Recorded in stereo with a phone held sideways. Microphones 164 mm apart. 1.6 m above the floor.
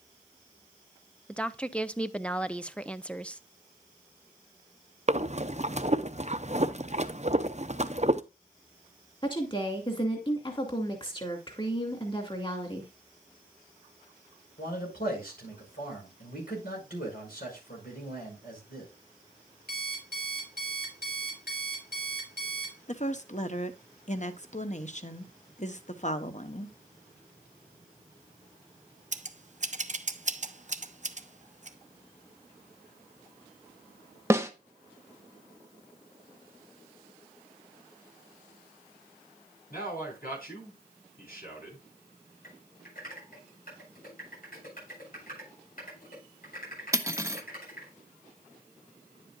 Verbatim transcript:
The doctor gives me banalities for answers. Such a day is an ineffable mixture of dream and of reality. Wanted a place to make a farm, and we could not do it on such forbidding land as this. The first letter in explanation is the following. Now I've got you, he shouted.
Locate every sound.
1.3 s a woman speaking: 10° left (ahead or behind), 0.5 m
5.1 s breathing: 45° right (ahead or behind), 0.6 m
9.2 s a woman speaking: 30° left (ahead or behind), 2.5 m
14.6 s a man speaking: 70° left (ahead or behind), 5.5 m
19.7 s an alarm clock: 80° left, 4.5 m
22.9 s a woman speaking: 45° left (ahead or behind), 0.9 m
29.1 s scissors: 50° right (ahead or behind), 0.7 m
34.3 s a snare drum: 15° right (ahead or behind), 0.9 m
39.7 s a man speaking: 70° left (ahead or behind), 8.5 m
42.4 s typing on a keyboard: 65° left (ahead or behind), 7 m
46.9 s cutlery clinking: 20° right (ahead or behind), 0.8 m